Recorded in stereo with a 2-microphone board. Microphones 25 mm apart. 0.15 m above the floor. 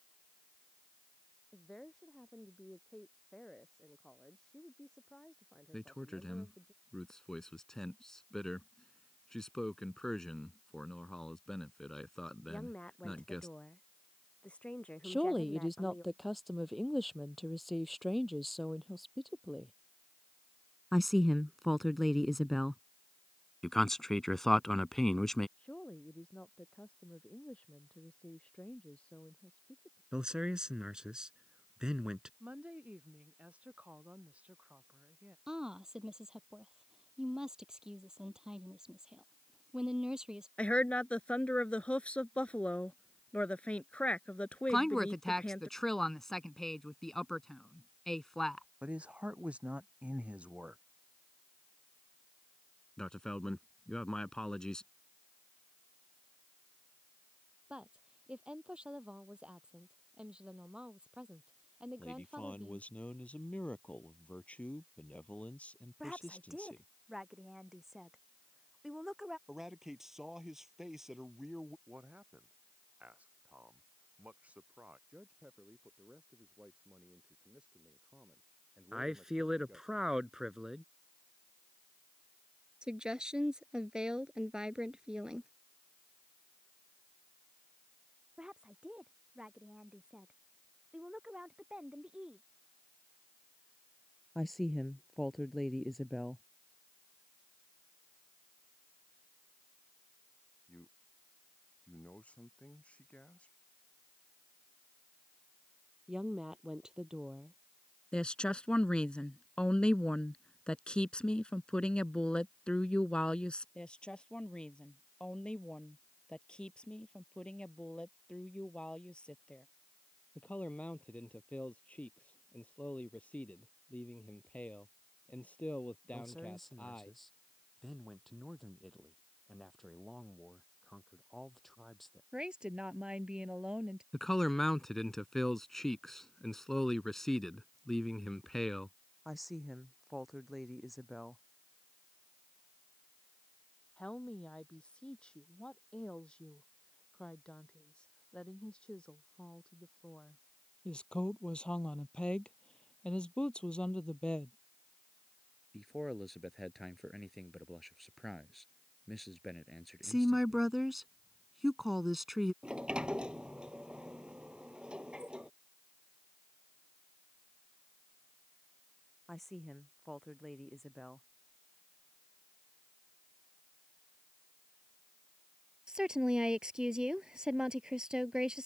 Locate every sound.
1.5 s a woman speaking: 20° left (ahead or behind)
5.7 s a man speaking: 20° left (ahead or behind)
12.5 s a woman speaking: 55° left (ahead or behind)
15.0 s a woman speaking: centre (ahead or behind)
20.9 s a woman speaking: centre (ahead or behind)
23.6 s a man speaking: 15° left (ahead or behind)
25.6 s a woman speaking: 55° left (ahead or behind)
30.1 s a man speaking: 30° right (ahead or behind)
32.4 s a woman speaking: 70° right (ahead or behind)
35.5 s a woman speaking: 30° right (ahead or behind)
40.6 s a woman speaking: 55° left (ahead or behind)
44.7 s a woman speaking: 15° left (ahead or behind)
48.8 s a man speaking: 55° right (ahead or behind)
53.0 s a man speaking: 30° left (ahead or behind)
57.7 s a woman speaking: 45° right (ahead or behind)
62.0 s a man speaking: 65° left (ahead or behind)
66.0 s a woman speaking: 15° right (ahead or behind)
69.5 s a man speaking: 15° right (ahead or behind)
71.9 s a man speaking: 75° right (ahead or behind)
75.1 s a man speaking: 40° right (ahead or behind)
78.9 s a man speaking: 20° right (ahead or behind)
82.8 s a woman speaking: 30° right (ahead or behind)
88.4 s a woman speaking: 40° right (ahead or behind)
94.3 s a woman speaking: 5° left (ahead or behind)
100.7 s a man speaking: 60° left (ahead or behind)
106.1 s a woman speaking: 25° right (ahead or behind)
108.1 s a woman speaking: 40° left (ahead or behind)
113.8 s a woman speaking: 40° left (ahead or behind)
120.3 s a man speaking: 70° left (ahead or behind)
126.1 s a man speaking: 10° left (ahead or behind)
132.3 s a woman speaking: 40° right (ahead or behind)
134.1 s a man speaking: 15° left (ahead or behind)
139.2 s a woman speaking: centre (ahead or behind)
144.0 s a woman speaking: 40° left (ahead or behind)
150.8 s a woman speaking: 45° left (ahead or behind)
155.7 s a man speaking: 5° left (ahead or behind)
160.0 s a woman speaking: 5° right (ahead or behind)
162.6 s a sliding door: 40° right (ahead or behind)
169.3 s a woman speaking: 10° left (ahead or behind)
175.9 s a woman speaking: 35° right (ahead or behind)